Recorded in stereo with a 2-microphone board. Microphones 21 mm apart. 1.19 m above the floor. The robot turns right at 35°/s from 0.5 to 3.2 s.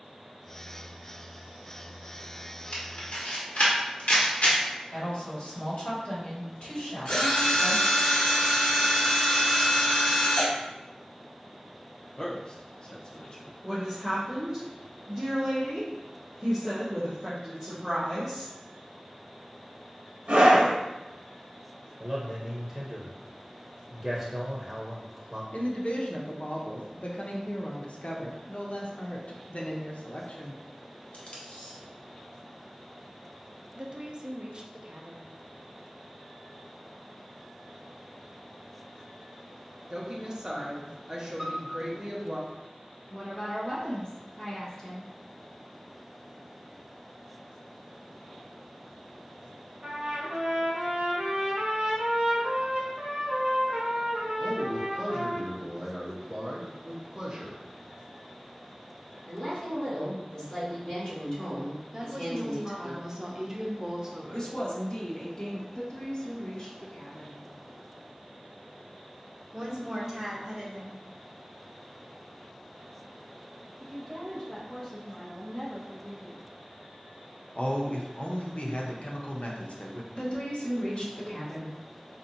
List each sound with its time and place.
2.7 s a camera shutter: 70° left (ahead or behind), 1.2 m; by 4.6 s 80° left, 1.2 m
4.9 s a woman speaking: 70° left (ahead or behind), 1.3 m
7.0 s a drill: 55° left (ahead or behind), 1.7 m
12.2 s a man speaking: 35° left (ahead or behind), 0.7 m
13.6 s a woman speaking: 15° right (ahead or behind), 1.1 m
20.3 s a scream: 70° right (ahead or behind), 0.9 m
22.0 s a man speaking: 15° right (ahead or behind), 0.6 m
25.5 s a woman speaking: 75° left (ahead or behind), 0.7 m
31.1 s tape being pulled: 60° left (ahead or behind), 1.0 m
33.8 s a woman speaking: 40° right (ahead or behind), 0.6 m
39.9 s a woman speaking: 30° right (ahead or behind), 0.8 m
41.4 s a piano: 5° left (ahead or behind), 1.4 m
43.1 s a woman speaking: 30° left (ahead or behind), 1.4 m
49.8 s a trumpet: 45° right (ahead or behind), 0.8 m
54.4 s a man speaking: 25° right (ahead or behind), 0.7 m
59.3 s a woman speaking: 30° left (ahead or behind), 2.0 m
61.9 s a woman speaking: 25° right (ahead or behind), 0.6 m
64.3 s a woman speaking: 35° left (ahead or behind), 1.0 m
65.7 s a woman speaking: 40° left (ahead or behind), 2.0 m
69.5 s a woman speaking: 15° right (ahead or behind), 1.3 m
73.8 s a woman speaking: 20° left (ahead or behind), 1.3 m
77.5 s a man speaking: 75° left (ahead or behind), 0.7 m
80.1 s a woman speaking: 50° left (ahead or behind), 1.3 m